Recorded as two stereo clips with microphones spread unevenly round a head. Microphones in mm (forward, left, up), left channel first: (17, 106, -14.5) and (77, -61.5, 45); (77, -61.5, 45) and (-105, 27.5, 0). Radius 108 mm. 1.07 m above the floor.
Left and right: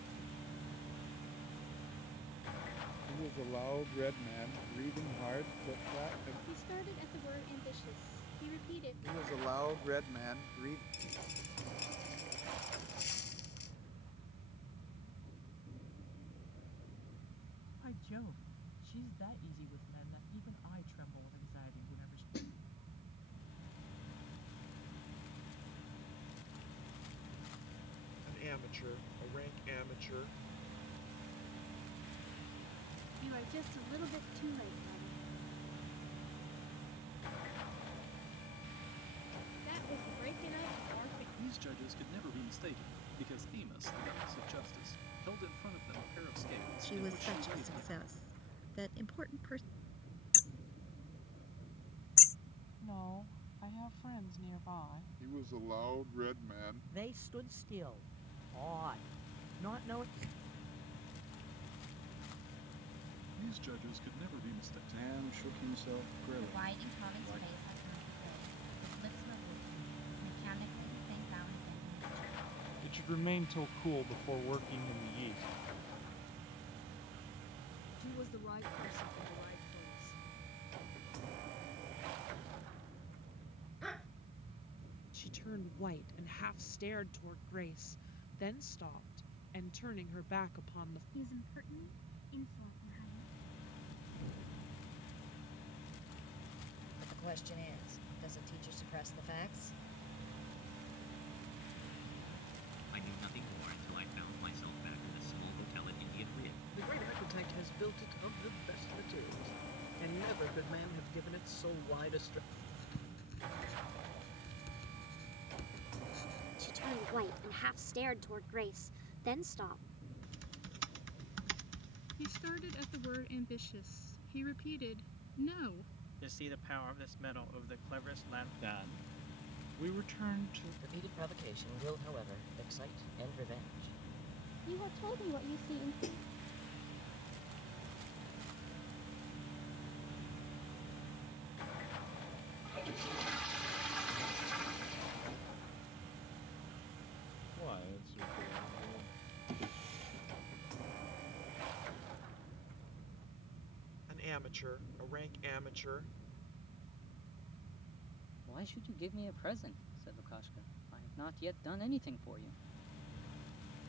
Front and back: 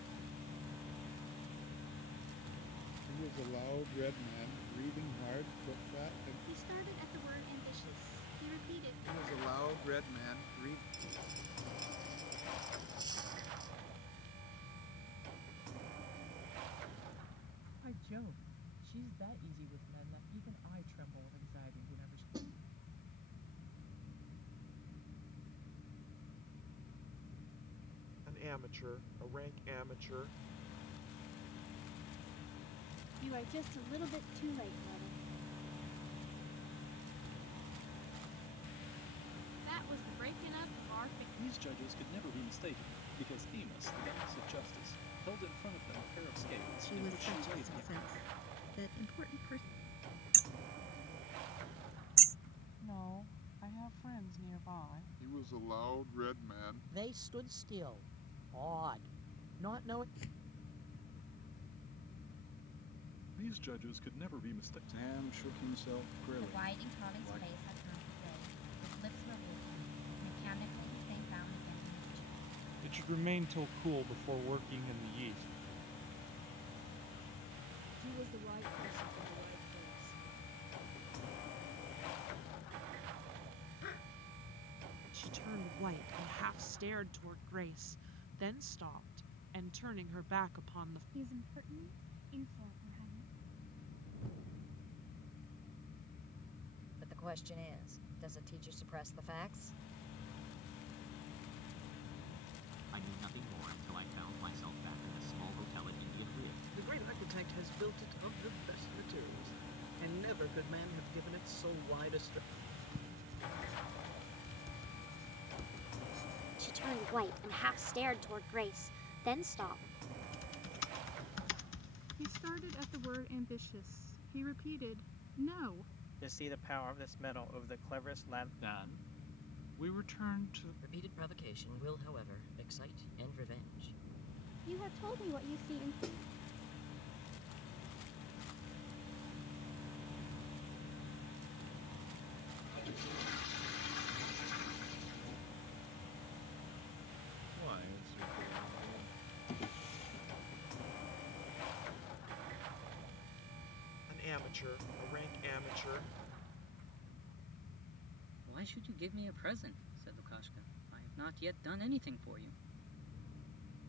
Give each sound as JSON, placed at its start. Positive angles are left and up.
{"t": 3.1, "sound": "a man speaking", "azimuth_deg": 30}
{"t": 6.5, "sound": "a woman speaking", "azimuth_deg": 170}
{"t": 9.0, "sound": "a man speaking", "azimuth_deg": 10}
{"t": 10.9, "sound": "a dropped coin", "azimuth_deg": 80}
{"t": 17.8, "sound": "a woman speaking", "azimuth_deg": 110}
{"t": 22.3, "sound": "a snare drum", "azimuth_deg": 80}
{"t": 28.3, "sound": "a man speaking", "azimuth_deg": 75}
{"t": 33.2, "sound": "a woman speaking", "azimuth_deg": -85}
{"t": 39.6, "sound": "a woman speaking", "azimuth_deg": 165}
{"t": 41.4, "sound": "a man speaking", "azimuth_deg": -85}
{"t": 46.8, "sound": "a woman speaking", "azimuth_deg": 20}
{"t": 50.3, "sound": "hammering", "azimuth_deg": 120}
{"t": 52.8, "sound": "a woman speaking", "azimuth_deg": 45}
{"t": 55.2, "sound": "a man speaking", "azimuth_deg": -25}
{"t": 56.9, "sound": "a man speaking", "azimuth_deg": -165}
{"t": 60.1, "sound": "tearing paper", "azimuth_deg": -40}
{"t": 63.3, "sound": "a man speaking", "azimuth_deg": -110}
{"t": 64.9, "sound": "a man speaking", "azimuth_deg": -50}
{"t": 66.4, "sound": "a woman speaking", "azimuth_deg": -65}
{"t": 72.8, "sound": "a man speaking", "azimuth_deg": 130}
{"t": 78.0, "sound": "a woman speaking", "azimuth_deg": 105}
{"t": 83.8, "sound": "a dog barking", "azimuth_deg": 15}
{"t": 85.1, "sound": "a woman speaking", "azimuth_deg": 145}
{"t": 91.1, "sound": "a woman speaking", "azimuth_deg": 95}
{"t": 97.0, "sound": "a woman speaking", "azimuth_deg": 70}
{"t": 102.9, "sound": "a man speaking", "azimuth_deg": 80}
{"t": 106.7, "sound": "a man speaking", "azimuth_deg": 130}
{"t": 112.5, "sound": "writing", "azimuth_deg": 80}
{"t": 116.6, "sound": "a woman speaking", "azimuth_deg": -125}
{"t": 120.2, "sound": "typing on a keyboard", "azimuth_deg": -55}
{"t": 122.2, "sound": "a woman speaking", "azimuth_deg": 75}
{"t": 126.2, "sound": "a man speaking", "azimuth_deg": -105}
{"t": 128.6, "sound": "a man speaking", "azimuth_deg": -25}
{"t": 130.8, "sound": "a man speaking", "azimuth_deg": 0}
{"t": 134.7, "sound": "a woman speaking", "azimuth_deg": 70}
{"t": 136.0, "sound": "a snare drum", "azimuth_deg": 60}
{"t": 142.7, "sound": "a toilet flushing", "azimuth_deg": 20}
{"t": 147.6, "sound": "a man speaking", "azimuth_deg": 165}
{"t": 149.5, "sound": "a drawer", "azimuth_deg": -60}
{"t": 154.1, "sound": "a man speaking", "azimuth_deg": -55}
{"t": 158.5, "sound": "a man speaking", "azimuth_deg": 175}